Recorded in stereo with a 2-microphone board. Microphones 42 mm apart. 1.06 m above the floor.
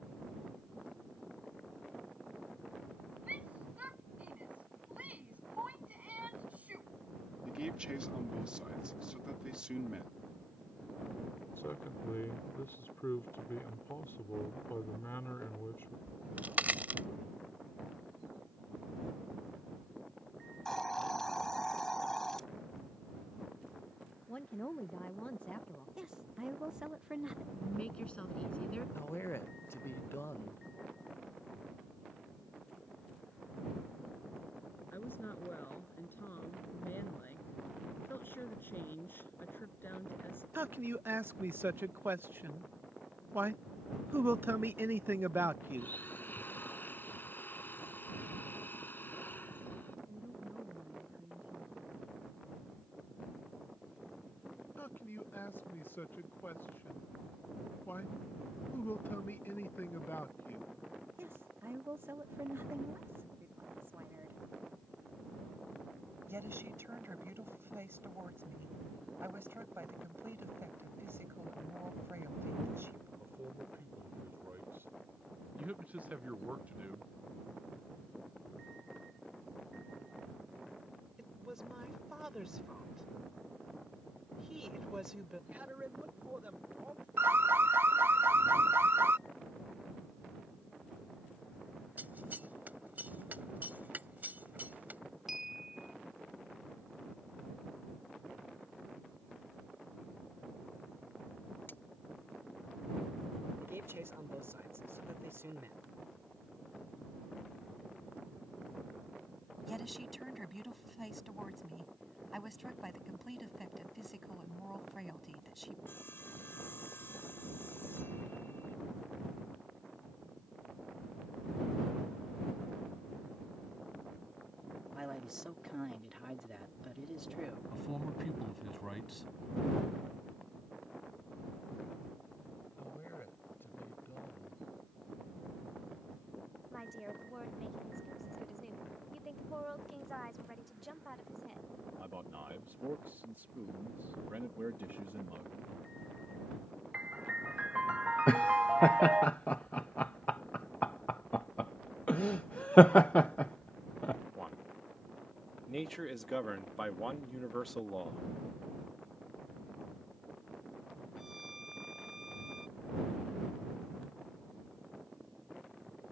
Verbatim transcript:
They gave chase on both sides, so that they soon met. Secondly, this is proved to be impossible by the manner in which one can only die once after all. Yes, I will sell it for nothing. Make yourself easy. There. Now wear it to be done. I was not well, and Tom, manlike, felt sure to change a trip down to S. How can you ask me such a question? Why, who will tell me anything about you? You don't know why I trained you. How can you ask me such a question? Why, who will tell me anything about you? Yes, I will sell it for nothing less, replied the swineherd. Yet as she turned her beautiful face towards me, I was struck by the complete effect of physical and moral frailty that she brought. A former pupil of his writes, "You hypnotists have your work to do." It was my father's fault. He it was who built. Gather and look for them. Oh. Gave chase on both sides, so that they soon met. Yet as she turned her beautiful face towards me, I was struck by the complete effect of physical and moral frailty that she... My light is so kind it hides that, but it is true. A former pupil of his writes, My dear, the word making his goose as good as new. You'd think the poor old king's eyes were ready to jump out of his head. I bought knives, forks, and spoons, graniteware dishes, and mugs. One. Nature is governed by one universal law.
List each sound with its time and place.
3.3 s a shout: 40° right (ahead or behind)
7.5 s a man speaking: 25° right (ahead or behind)
11.6 s a man speaking: 65° left (ahead or behind)
16.1 s a crack: 40° right (ahead or behind)
20.6 s a hiss: 10° left (ahead or behind)
24.3 s a woman speaking: 35° left (ahead or behind)
26.0 s a woman speaking: 15° right (ahead or behind)
27.5 s a woman speaking: 25° left (ahead or behind)
28.9 s a man speaking: 75° left (ahead or behind)
34.9 s a woman speaking: 55° left (ahead or behind)
40.5 s a man speaking: 60° right (ahead or behind)
45.8 s a blender: 50° left (ahead or behind)
50.1 s a woman speaking: 45° right (ahead or behind)
54.8 s a man speaking: 55° left (ahead or behind)
61.2 s a woman speaking: 70° right (ahead or behind)
66.3 s a woman speaking: 75° right (ahead or behind)
73.2 s a man speaking: 65° right (ahead or behind)
75.6 s a man speaking: 35° right (ahead or behind)
81.2 s a woman speaking: 10° right (ahead or behind)
85.5 s a man speaking: 40° right (ahead or behind)
87.2 s an alarm: 70° right (ahead or behind)
92.0 s scissors: 45° right (ahead or behind)
95.3 s a clink: 10° right (ahead or behind)
101.7 s cutlery clinking: 55° left (ahead or behind)
103.6 s a man speaking: 75° right (ahead or behind)
109.7 s a woman speaking: centre (ahead or behind)
115.9 s sawing: 65° left (ahead or behind)
124.9 s a man speaking: 15° right (ahead or behind)
127.7 s a man speaking: centre (ahead or behind)
132.8 s a man speaking: 55° left (ahead or behind)
136.7 s a woman speaking: centre (ahead or behind)
142.0 s a man speaking: 50° right (ahead or behind)
146.9 s a piano: 25° right (ahead or behind)
148.3 s laughter: 40° left (ahead or behind)
154.4 s a man speaking: 5° left (ahead or behind)
161.2 s a violin: 10° right (ahead or behind)